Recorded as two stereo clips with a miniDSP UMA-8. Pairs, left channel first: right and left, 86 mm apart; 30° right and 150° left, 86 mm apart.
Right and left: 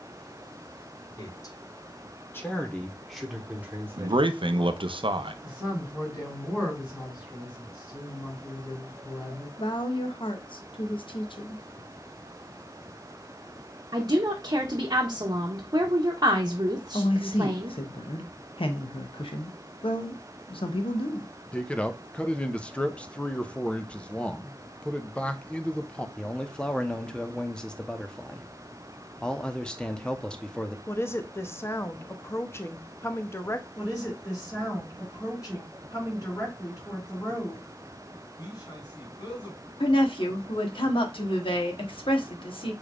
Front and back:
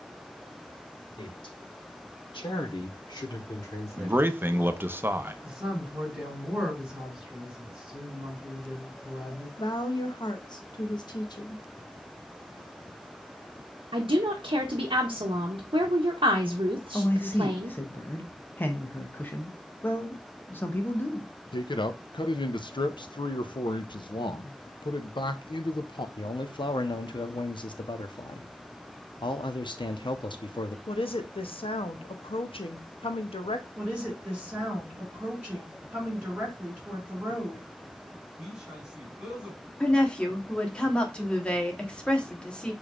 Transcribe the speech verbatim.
eight. Charity should have been translated. Bracing left a sigh. The son poured down more of his home streams, and soon Monkey did eleven. Bow your hearts to his teaching. I do not care to be Absalomed. Where were your eyes, Ruth? She oh, I complained. See, said Bernard, handing her a cushion. Well, some people do. Pick it up, cut it into strips three or four inches long. Put it back into the pot. The only flower known to have wings is the butterfly. All others stand helpless before the... What is it, this sound, approaching, coming direct... What is it, this sound, approaching, coming directly toward the road? Her nephew, who had come up to Mouvet, expressed it to see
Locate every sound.
1.2 s a man speaking: 50° right, 1.6 m; by 4.9 s 50° left, 1.5 m
4.0 s a man speaking: 85° left, 0.5 m
5.4 s a woman speaking: 130° right, 4.5 m
9.6 s a woman speaking: 65° right, 0.9 m
13.9 s a woman speaking: 135° left, 0.8 m
16.9 s a man speaking: 95° right, 0.8 m
21.5 s a man speaking: 10° right, 0.6 m
26.2 s a man speaking: 10° right, 0.7 m
30.9 s a woman speaking: 25° right, 0.6 m
33.8 s a woman speaking: 140° right, 4.5 m
38.4 s a man speaking: 130° right, 4.5 m
39.8 s a woman speaking: 110° right, 1.1 m